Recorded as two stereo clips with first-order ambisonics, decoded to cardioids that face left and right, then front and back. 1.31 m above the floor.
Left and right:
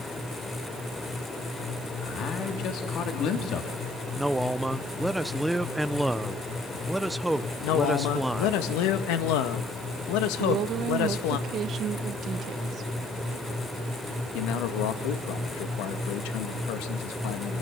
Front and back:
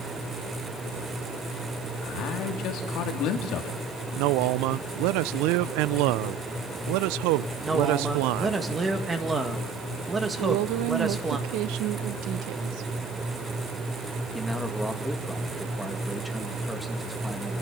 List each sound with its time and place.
2.0 s a man speaking: 40° left, 2.5 m
4.1 s a man speaking: 175° right, 0.5 m
7.6 s a man speaking: 105° left, 1.9 m
10.4 s a woman speaking: 150° right, 0.8 m
14.3 s a man speaking: 90° left, 1.8 m